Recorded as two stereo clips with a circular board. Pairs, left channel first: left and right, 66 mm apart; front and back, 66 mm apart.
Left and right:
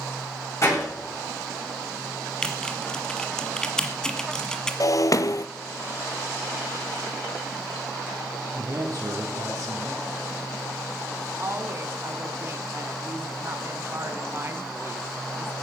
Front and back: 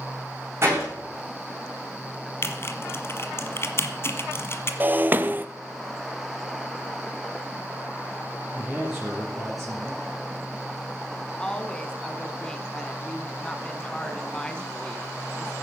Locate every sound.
0.6 s a door slam: 130° left, 8 m
2.4 s typing on a keyboard: 15° left, 1.2 m
4.8 s breaking glass: 120° left, 0.6 m
8.5 s a man speaking: 95° right, 3.5 m
11.4 s a woman speaking: 70° right, 1.4 m